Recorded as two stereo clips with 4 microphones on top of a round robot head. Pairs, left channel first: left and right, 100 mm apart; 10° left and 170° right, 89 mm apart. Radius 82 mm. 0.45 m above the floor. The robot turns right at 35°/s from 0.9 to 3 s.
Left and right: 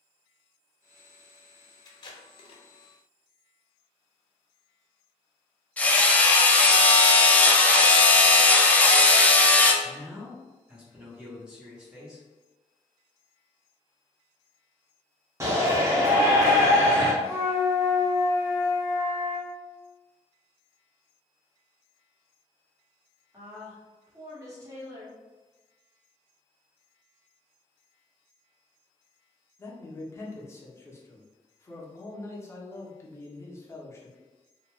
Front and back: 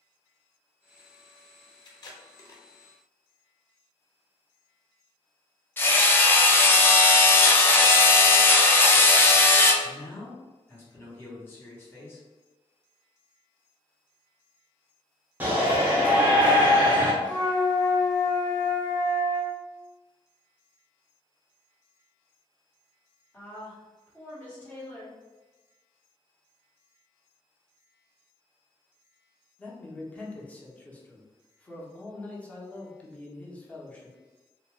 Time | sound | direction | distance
1.9 | tape being pulled | 40° left | 0.7 m
5.8 | hammering | 35° left | 0.5 m
9.8 | a man speaking | 20° right | 0.9 m
15.4 | a shout | 120° right | 0.8 m
17.2 | a flute | 40° right | 1.4 m
23.3 | a woman speaking | 60° right | 1.4 m
29.6 | a man speaking | 65° left | 0.8 m